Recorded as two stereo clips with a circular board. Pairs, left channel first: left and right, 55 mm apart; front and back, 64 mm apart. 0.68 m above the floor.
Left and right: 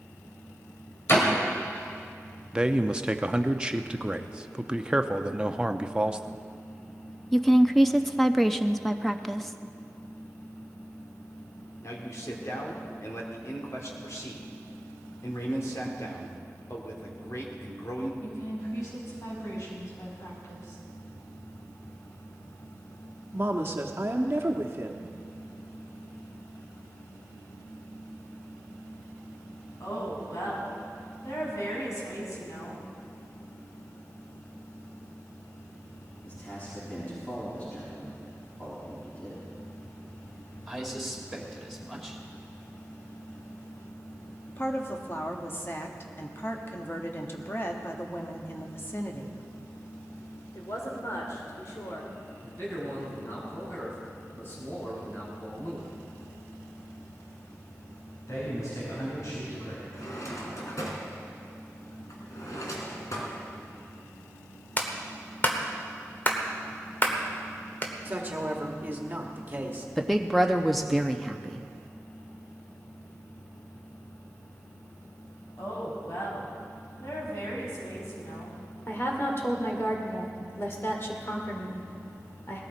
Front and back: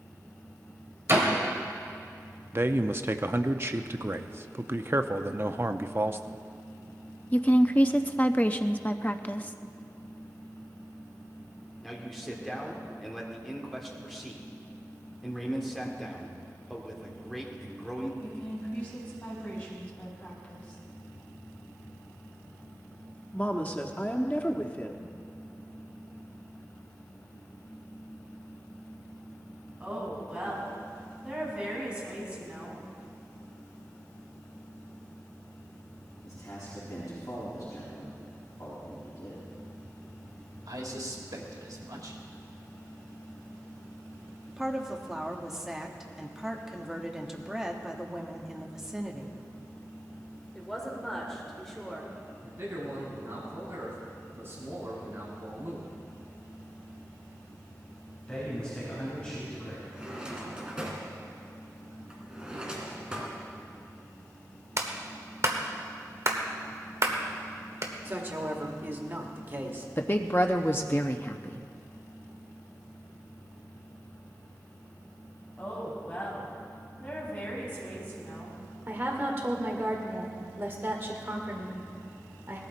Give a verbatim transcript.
Today you must take a hundred sheep to graze, but be careful that no harm befalls them. You can increase its vibrations by practice. Now you sit down and let the inquest proceed. And Raymond sat down, but with a great and growing... You can increase its vibrations by practice. Mama says I am never with him. Oh, well, there are various ways, you know. His task had been to follow this gentleman. All he did. I suspected as much. Part of the flour was sacked and part converted into bread by the women in the vicinity. It wasn't much, to be sure. The bigger one would now call earth, the smaller would now call moon. They must take a hundred sheep to graze. Such, however, is not the case. The big brother was very happy. Oh, well, there are various ways, you know. I have not told my garden yet, lest that should conquer me.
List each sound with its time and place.
1.1 s a door slam: 130° left, 2.5 m
2.5 s a man speaking: 155° right, 0.6 m
7.3 s a woman speaking: 5° left, 0.6 m
11.8 s a man speaking: 90° left, 2.5 m
18.2 s a woman speaking: 65° left, 5 m
23.3 s a woman speaking: 60° right, 1.2 m
29.8 s a woman speaking: 105° left, 4.5 m
36.2 s a man speaking: 45° left, 5 m
40.7 s a man speaking: straight behind, 2.5 m
44.6 s a woman speaking: 100° left, 1.3 m
50.5 s a woman speaking: 85° left, 2.5 m
52.4 s a man speaking: 130° left, 6.5 m
58.3 s a man speaking: 75° left, 4.5 m
59.9 s a drawer: 105° left, 3 m
64.8 s a clap: 145° left, 1.5 m
68.0 s a man speaking: 135° right, 1.5 m
70.0 s a woman speaking: straight ahead, 0.6 m
75.6 s a woman speaking: 65° left, 5 m
78.9 s a woman speaking: 130° left, 2 m